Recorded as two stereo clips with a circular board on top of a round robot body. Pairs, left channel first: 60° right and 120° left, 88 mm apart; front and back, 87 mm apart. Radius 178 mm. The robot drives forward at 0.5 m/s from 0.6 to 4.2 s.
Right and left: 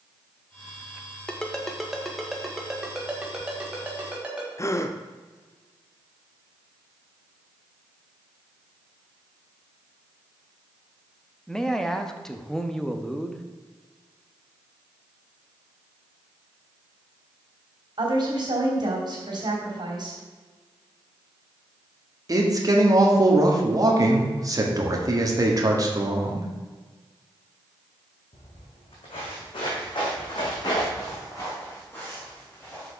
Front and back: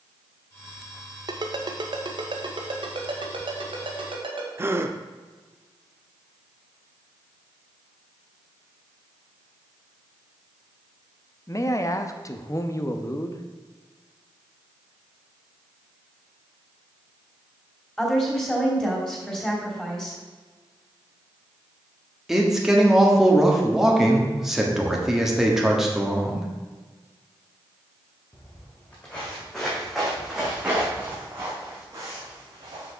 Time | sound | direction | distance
1.3 | a ringtone | 140° right | 1.0 m
4.6 | a gasp | 120° right | 0.6 m
11.5 | a man speaking | 20° left | 1.0 m
18.0 | a woman speaking | 85° left | 3 m
22.3 | a man speaking | 95° left | 1.7 m
28.3 | footsteps | 65° right | 3 m